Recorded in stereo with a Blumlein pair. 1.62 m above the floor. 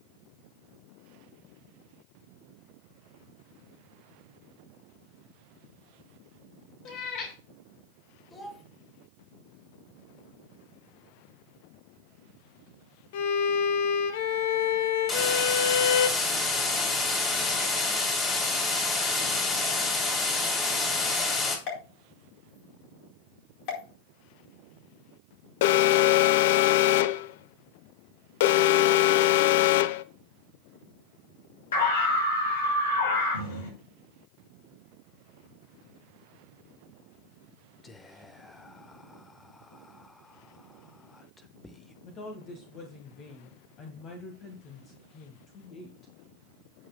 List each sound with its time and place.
6.8 s a cat meowing: 40° left, 3 m
8.3 s a child speaking: 15° left, 1.9 m
13.1 s a violin: 50° left, 1.2 m
15.1 s a hiss: 25° left, 3 m
21.7 s a pop: 45° left, 4 m
25.6 s an alarm: 50° left, 0.5 m
31.7 s a scream: 60° left, 5.5 m
37.8 s whispering: 15° left, 0.8 m
42.0 s a woman speaking: 35° left, 1.7 m